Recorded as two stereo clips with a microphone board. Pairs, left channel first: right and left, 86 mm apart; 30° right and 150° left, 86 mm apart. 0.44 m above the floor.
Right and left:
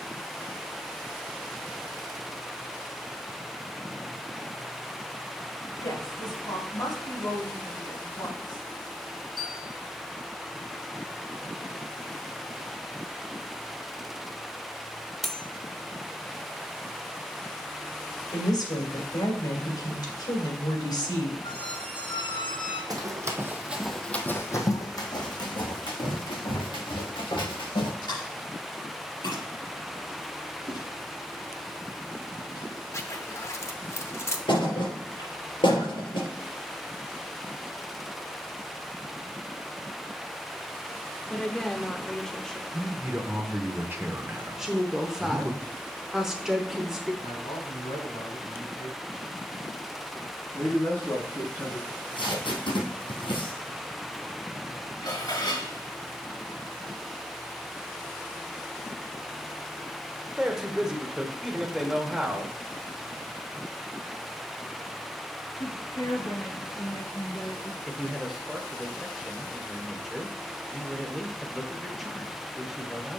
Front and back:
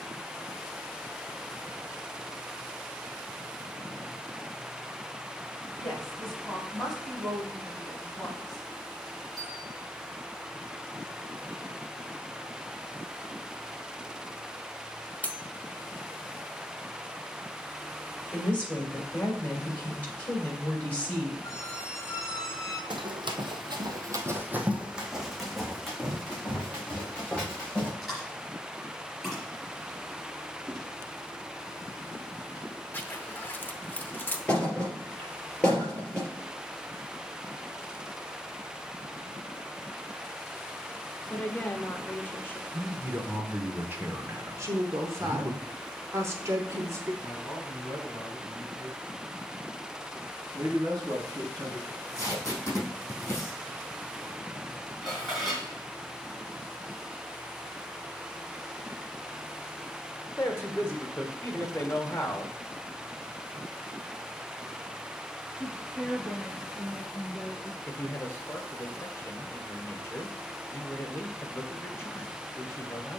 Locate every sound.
5.8 s a woman speaking: 115° right, 3 m
9.4 s a bell: 115° right, 3.5 m
15.2 s cutlery clinking: 5° right, 0.6 m
18.3 s a woman speaking: 95° right, 2.5 m
21.4 s a squeak: 85° right, 2.5 m
22.9 s running footsteps: 125° left, 1.3 m; by 27.9 s 105° right, 4.5 m
28.0 s chewing: 120° right, 4 m
32.9 s a zipper: 80° right, 0.7 m
34.5 s a thud: 105° right, 4 m
41.3 s a woman speaking: 15° right, 0.9 m
42.7 s a man speaking: 115° left, 1.0 m
44.6 s a woman speaking: 170° left, 1.0 m
47.2 s a man speaking: 95° right, 4 m
50.5 s a man speaking: 140° right, 2 m
51.9 s tape being pulled: 85° right, 3 m
55.0 s dishes clattering: 125° right, 3 m
60.4 s a man speaking: 20° left, 1.2 m
65.5 s a woman speaking: 120° right, 4 m
67.8 s a man speaking: 5° left, 1.2 m